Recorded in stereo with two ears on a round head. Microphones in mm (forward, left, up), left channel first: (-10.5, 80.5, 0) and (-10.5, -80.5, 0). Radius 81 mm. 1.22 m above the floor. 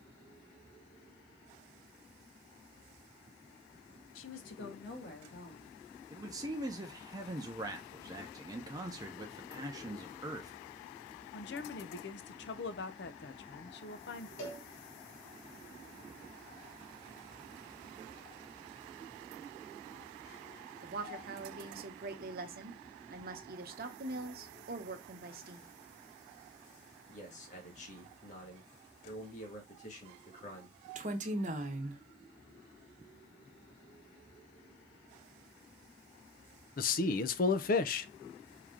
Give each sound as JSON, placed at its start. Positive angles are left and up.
{"t": 4.2, "sound": "a woman speaking", "side_deg": 80, "distance_m": 0.7}
{"t": 6.1, "sound": "a man speaking", "side_deg": -20, "distance_m": 0.7}
{"t": 11.3, "sound": "a woman speaking", "side_deg": 60, "distance_m": 0.6}
{"t": 14.4, "sound": "a cowbell", "side_deg": 75, "distance_m": 1.5}
{"t": 20.8, "sound": "a woman speaking", "side_deg": -55, "distance_m": 0.9}
{"t": 27.1, "sound": "a man speaking", "side_deg": 45, "distance_m": 1.9}
{"t": 30.9, "sound": "a woman speaking", "side_deg": -40, "distance_m": 1.0}
{"t": 36.8, "sound": "a man speaking", "side_deg": 50, "distance_m": 0.5}